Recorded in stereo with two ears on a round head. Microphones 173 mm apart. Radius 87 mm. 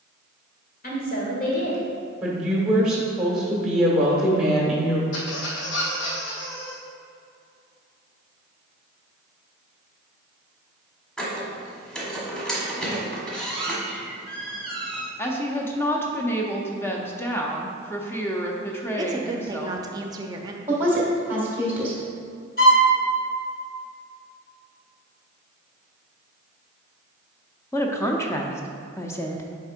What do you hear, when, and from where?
0.8 s a woman speaking: 50° left (ahead or behind), 1.9 m
2.2 s a woman speaking: 5° right (ahead or behind), 1.6 m
5.1 s a squeak: 70° left (ahead or behind), 2 m
11.2 s a squeak: 5° left (ahead or behind), 1.4 m
15.2 s a woman speaking: 15° left (ahead or behind), 0.7 m
19.0 s a woman speaking: 20° right (ahead or behind), 0.5 m
20.7 s a woman speaking: 10° right (ahead or behind), 1.8 m
22.6 s a violin: 55° left (ahead or behind), 2 m
27.7 s a woman speaking: 15° left (ahead or behind), 0.5 m